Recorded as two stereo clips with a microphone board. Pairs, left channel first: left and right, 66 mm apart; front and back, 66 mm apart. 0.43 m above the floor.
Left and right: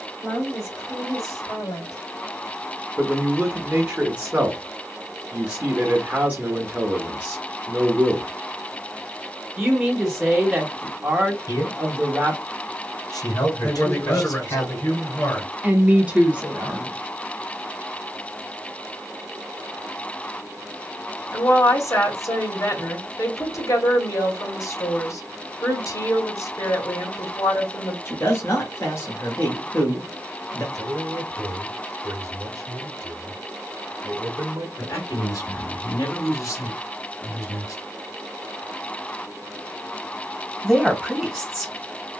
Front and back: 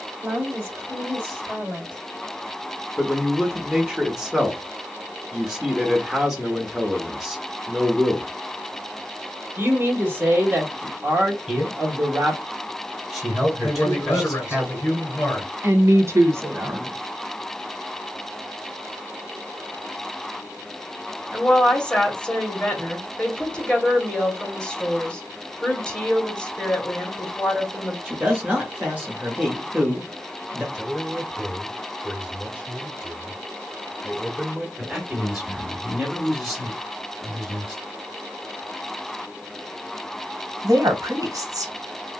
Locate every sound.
0.2 s a woman speaking: 115° left, 2.0 m; by 2.0 s 95° left, 2.5 m
3.0 s a man speaking: 100° right, 0.8 m
9.6 s a man speaking: straight behind, 1.6 m
11.5 s a man speaking: 95° left, 2 m
13.6 s a man speaking: 45° left, 2 m
15.6 s a woman speaking: 150° right, 1.5 m
21.3 s a woman speaking: 70° left, 1.6 m
28.1 s a man speaking: 115° left, 1.4 m
30.7 s a man speaking: 90° right, 1.0 m
34.8 s a man speaking: 95° left, 2.5 m
40.6 s a woman speaking: straight behind, 1.8 m